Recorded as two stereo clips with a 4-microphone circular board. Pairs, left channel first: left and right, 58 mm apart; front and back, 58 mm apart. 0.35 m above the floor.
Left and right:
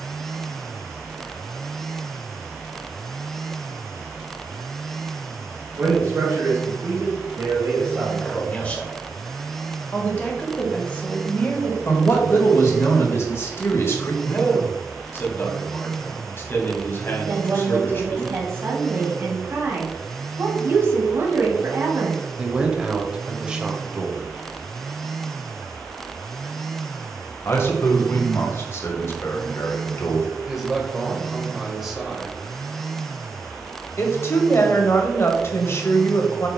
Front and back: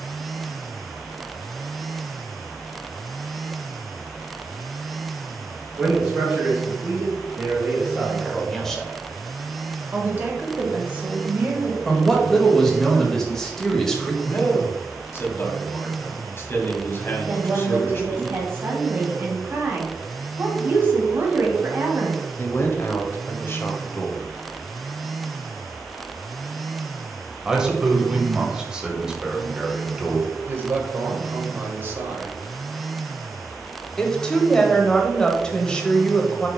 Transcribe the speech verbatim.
When the structure is completed, they are laid aside for a month. Um, what little was known of this mysterious creature? said doctor Martin, extending his hand for servitude. He went out of the shop door. I suppose we must, said Miss Berengar at the door. His left arm hung by his side. If two men are not enough to ensure you a quiet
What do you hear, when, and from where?
5.8 s a man speaking: 105° right, 2.5 m
8.1 s a man speaking: 70° left, 1.2 m
9.9 s a woman speaking: 140° left, 1.6 m
11.8 s a man speaking: 80° left, 2 m
14.2 s a man speaking: 45° left, 1.8 m
17.3 s a woman speaking: 130° right, 1.9 m
22.4 s a man speaking: 20° right, 1.2 m
27.4 s a man speaking: 105° left, 1.7 m
30.5 s a man speaking: 170° right, 1.6 m
34.0 s a woman speaking: 70° left, 1.3 m